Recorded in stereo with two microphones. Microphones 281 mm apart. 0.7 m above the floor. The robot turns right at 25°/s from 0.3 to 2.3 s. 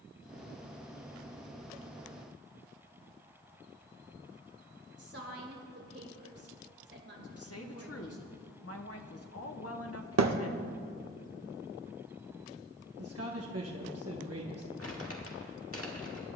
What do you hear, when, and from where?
5.0 s a woman speaking: 55° right (ahead or behind), 3 m
7.4 s a woman speaking: 55° left (ahead or behind), 0.8 m
10.2 s a thud: 70° right (ahead or behind), 0.6 m
13.0 s a man speaking: 60° right (ahead or behind), 1.0 m
14.8 s crumpling: 50° left (ahead or behind), 1.6 m